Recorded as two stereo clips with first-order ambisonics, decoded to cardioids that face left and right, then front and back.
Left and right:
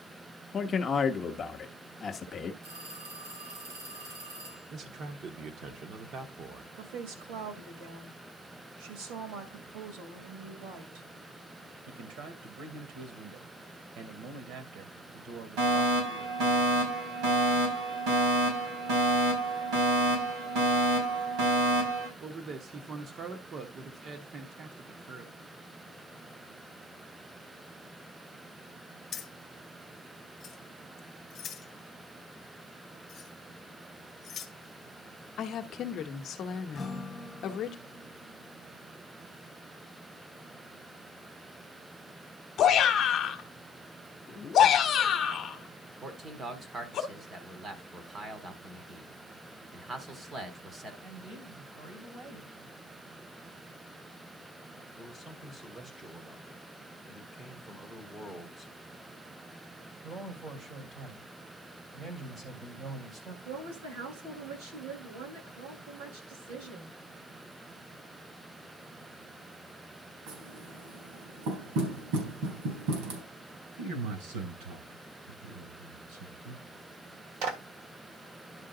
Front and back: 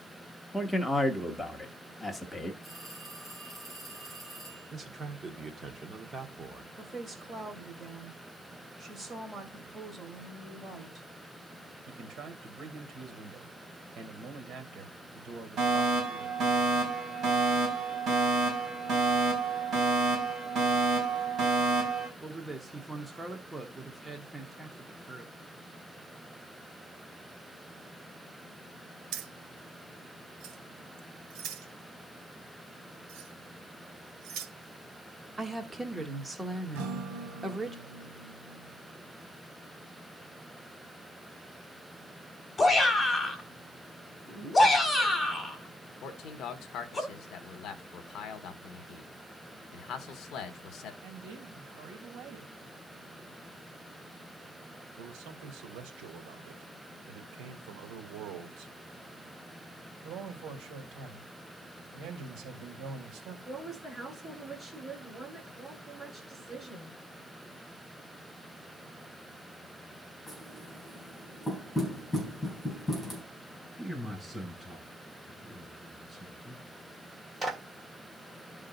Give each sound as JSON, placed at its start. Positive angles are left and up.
{"t": 0.5, "sound": "a man speaking", "azimuth_deg": 75, "distance_m": 0.8}
{"t": 2.6, "sound": "a phone ringing", "azimuth_deg": -80, "distance_m": 5.5}
{"t": 4.7, "sound": "a man speaking", "azimuth_deg": -115, "distance_m": 1.0}
{"t": 6.8, "sound": "a woman speaking", "azimuth_deg": -110, "distance_m": 2.5}
{"t": 11.9, "sound": "a man speaking", "azimuth_deg": -125, "distance_m": 1.8}
{"t": 15.6, "sound": "a fire alarm", "azimuth_deg": -115, "distance_m": 5.5}
{"t": 22.2, "sound": "a man speaking", "azimuth_deg": -100, "distance_m": 0.9}
{"t": 29.1, "sound": "keys jangling", "azimuth_deg": 150, "distance_m": 1.3}
{"t": 35.4, "sound": "a woman speaking", "azimuth_deg": 100, "distance_m": 0.9}
{"t": 36.8, "sound": "a guitar", "azimuth_deg": 170, "distance_m": 2.0}
{"t": 42.6, "sound": "a shout", "azimuth_deg": 65, "distance_m": 1.4}
{"t": 46.0, "sound": "a man speaking", "azimuth_deg": -25, "distance_m": 1.1}
{"t": 51.0, "sound": "a woman speaking", "azimuth_deg": -145, "distance_m": 3.0}
{"t": 55.0, "sound": "a man speaking", "azimuth_deg": -175, "distance_m": 1.7}
{"t": 60.0, "sound": "a man speaking", "azimuth_deg": -150, "distance_m": 3.0}
{"t": 63.5, "sound": "a woman speaking", "azimuth_deg": -95, "distance_m": 8.0}
{"t": 70.3, "sound": "knocking", "azimuth_deg": -80, "distance_m": 3.5}
{"t": 73.8, "sound": "a man speaking", "azimuth_deg": -85, "distance_m": 8.0}
{"t": 77.4, "sound": "a clap", "azimuth_deg": -105, "distance_m": 1.5}